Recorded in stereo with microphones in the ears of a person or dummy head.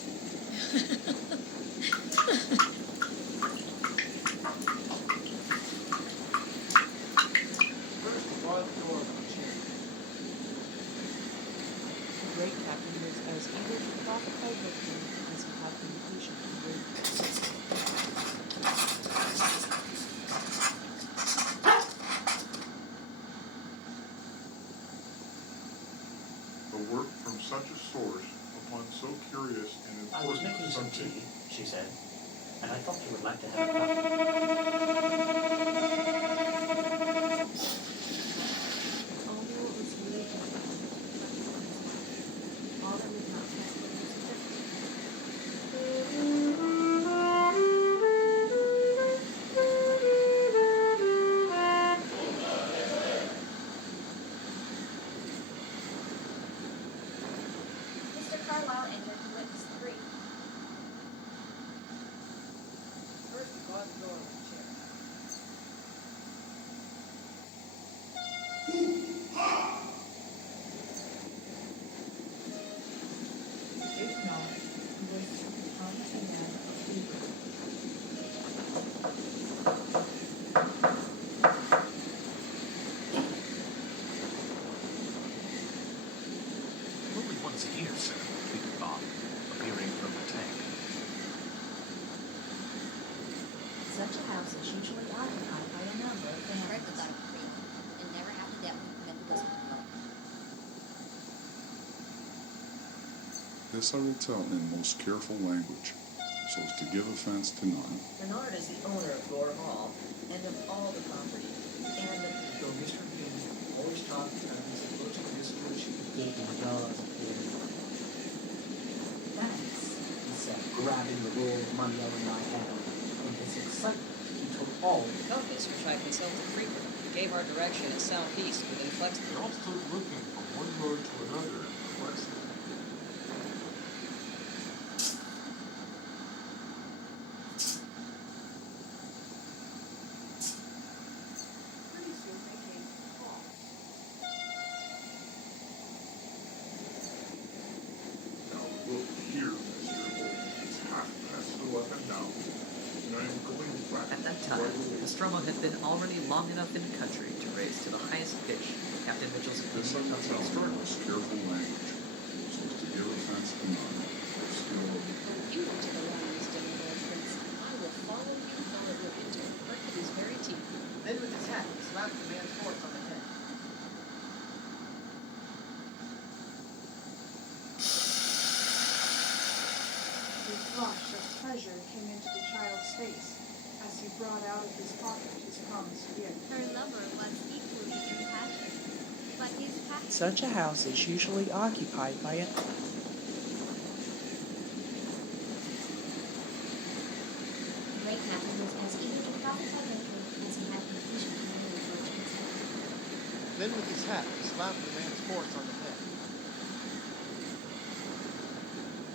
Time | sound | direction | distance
0.5 | a giggle | 60° left (ahead or behind) | 0.5 m
1.9 | a running tap | 25° left (ahead or behind) | 1.6 m
8.0 | a man speaking | 15° right (ahead or behind) | 4.5 m
12.2 | a woman speaking | 30° right (ahead or behind) | 0.6 m
16.9 | writing | 70° right (ahead or behind) | 3.5 m
21.6 | a dog barking | 35° right (ahead or behind) | 2 m
26.7 | a man speaking | 25° left (ahead or behind) | 1.7 m
30.1 | a man speaking | 25° right (ahead or behind) | 4.5 m
33.6 | a violin | 10° left (ahead or behind) | 0.6 m
37.5 | a toilet flushing | 30° right (ahead or behind) | 1.4 m
39.1 | a woman speaking | 45° right (ahead or behind) | 0.8 m
45.7 | a flute | 45° left (ahead or behind) | 1.5 m
52.1 | a shout | 30° left (ahead or behind) | 4 m
58.1 | a woman speaking | 20° left (ahead or behind) | 3.5 m
63.3 | a man speaking | 30° right (ahead or behind) | 4 m
68.7 | a shout | 55° right (ahead or behind) | 1.8 m
74.0 | a woman speaking | 40° right (ahead or behind) | 2.5 m
78.8 | knocking | 70° right (ahead or behind) | 2.5 m
83.1 | a thud | 45° right (ahead or behind) | 1.7 m
87.1 | a man speaking | 10° left (ahead or behind) | 1.0 m
93.9 | a woman speaking | 20° right (ahead or behind) | 1.7 m
96.7 | a woman speaking | 55° right (ahead or behind) | 1.7 m
99.3 | a piano | 55° right (ahead or behind) | 2.0 m
103.7 | a man speaking | 55° right (ahead or behind) | 0.9 m
108.2 | a man speaking | 25° left (ahead or behind) | 2.5 m
112.4 | a man speaking | 70° right (ahead or behind) | 3 m
116.0 | a man speaking | 20° right (ahead or behind) | 0.8 m
119.4 | a man speaking | 20° right (ahead or behind) | 4 m
125.2 | a man speaking | 45° right (ahead or behind) | 1.0 m
129.3 | a man speaking | 5° left (ahead or behind) | 2.5 m
135.0 | crumpling | 45° right (ahead or behind) | 3 m
141.9 | a woman speaking | 55° right (ahead or behind) | 1.5 m
148.4 | a man speaking | 35° right (ahead or behind) | 3.5 m
154.1 | a man speaking | 50° right (ahead or behind) | 0.8 m
159.7 | a man speaking | 50° right (ahead or behind) | 2.5 m
165.2 | a woman speaking | 50° right (ahead or behind) | 1.3 m
171.0 | a man speaking | centre (ahead or behind) | 2.5 m
177.8 | boiling | 65° left (ahead or behind) | 1.1 m
180.4 | a woman speaking | centre (ahead or behind) | 4 m
186.5 | a woman speaking | 75° right (ahead or behind) | 0.6 m
190.1 | a woman speaking | 20° right (ahead or behind) | 0.6 m
192.6 | a thud | 25° right (ahead or behind) | 1.7 m
197.9 | a woman speaking | 60° right (ahead or behind) | 2 m
203.6 | a man speaking | 10° right (ahead or behind) | 0.7 m